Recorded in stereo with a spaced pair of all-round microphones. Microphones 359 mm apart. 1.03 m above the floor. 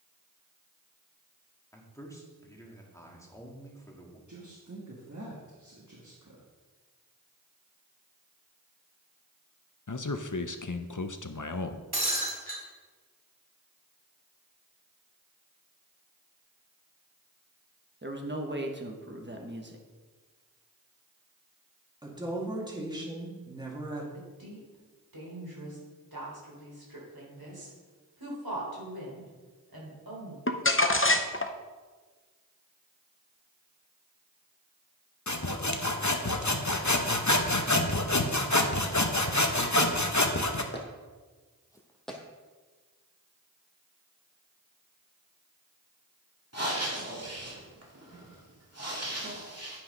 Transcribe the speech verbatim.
At first, Peter had eyes only for the world. "Just think of that," said Jessica. As her face came close to my own, There was no way to improve that music. A dull rotation, never a The deep, dangerous, dastardly stripling this, who fought to win, and only...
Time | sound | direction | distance
1.7 | a man speaking | 10° left (ahead or behind) | 1.9 m
4.3 | a man speaking | 55° right (ahead or behind) | 1.6 m
9.9 | a man speaking | 60° left (ahead or behind) | 0.6 m
11.9 | breaking glass | 85° right | 2.5 m
18.0 | a man speaking | 30° right (ahead or behind) | 1.2 m
22.0 | a woman speaking | 10° right (ahead or behind) | 1.9 m
24.1 | a woman speaking | 85° right | 4 m
30.5 | crumpling | 35° left (ahead or behind) | 0.6 m
35.3 | sawing | 50° left (ahead or behind) | 0.8 m
40.7 | footsteps | 30° left (ahead or behind) | 1.7 m
46.5 | breathing | 45° right (ahead or behind) | 2.5 m